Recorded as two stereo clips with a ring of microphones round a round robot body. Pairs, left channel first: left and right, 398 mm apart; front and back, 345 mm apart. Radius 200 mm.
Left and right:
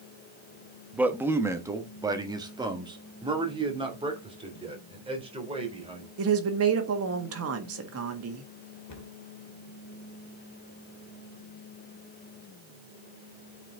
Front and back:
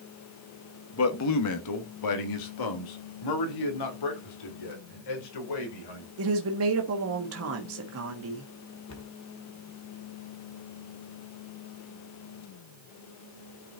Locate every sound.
0.9 s a man speaking: 5° right, 1.2 m; by 6.1 s 15° right, 4 m
6.2 s a woman speaking: 135° right, 1.6 m
8.9 s a cupboard door: 40° left, 2 m